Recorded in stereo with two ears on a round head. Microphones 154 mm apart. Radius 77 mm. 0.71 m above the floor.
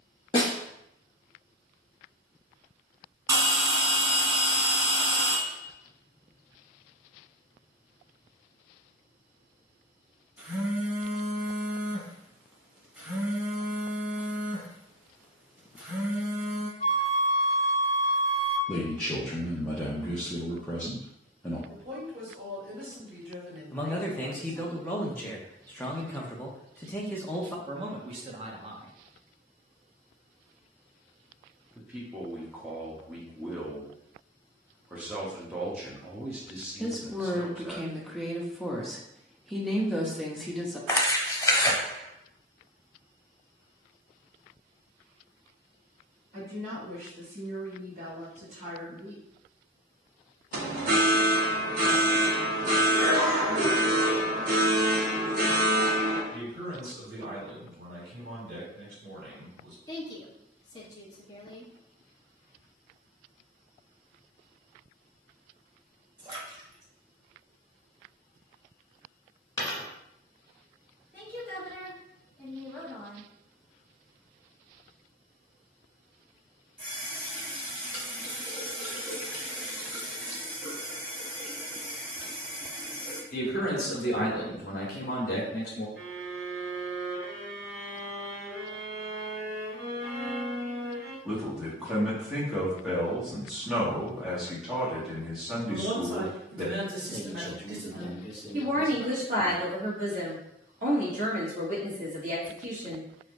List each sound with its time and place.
0.3 s a snare drum: 25° left (ahead or behind), 0.9 m
3.3 s a bell: 25° right (ahead or behind), 1.4 m
10.4 s a phone buzzing: 10° right (ahead or behind), 1.0 m
16.8 s a flute: 35° left (ahead or behind), 0.8 m
18.7 s a man speaking: 10° left (ahead or behind), 0.7 m
21.7 s a woman speaking: 75° right (ahead or behind), 1.9 m
23.7 s a man speaking: 10° left (ahead or behind), 0.7 m
27.7 s a man speaking: 35° right (ahead or behind), 0.7 m
31.8 s a man speaking: 10° right (ahead or behind), 0.8 m
36.8 s a woman speaking: centre (ahead or behind), 0.6 m
40.9 s tearing paper: 20° left (ahead or behind), 0.8 m
46.3 s a woman speaking: 45° right (ahead or behind), 1.2 m
50.5 s an alarm: 60° right (ahead or behind), 1.1 m
56.3 s a man speaking: 65° right (ahead or behind), 2 m
59.9 s a woman speaking: 25° left (ahead or behind), 0.7 m
66.2 s a splash: 25° right (ahead or behind), 0.7 m
69.6 s a dropped coin: 20° left (ahead or behind), 1.3 m
71.1 s a woman speaking: 10° left (ahead or behind), 1.0 m
76.8 s a running tap: 10° right (ahead or behind), 1.0 m
83.3 s a man speaking: 60° left (ahead or behind), 1.2 m
86.0 s a violin: 70° right (ahead or behind), 2 m
91.2 s a man speaking: 5° right (ahead or behind), 1.2 m
95.7 s a man speaking: 70° right (ahead or behind), 1.7 m
97.1 s a man speaking: centre (ahead or behind), 1.2 m
98.5 s a woman speaking: 50° right (ahead or behind), 1.4 m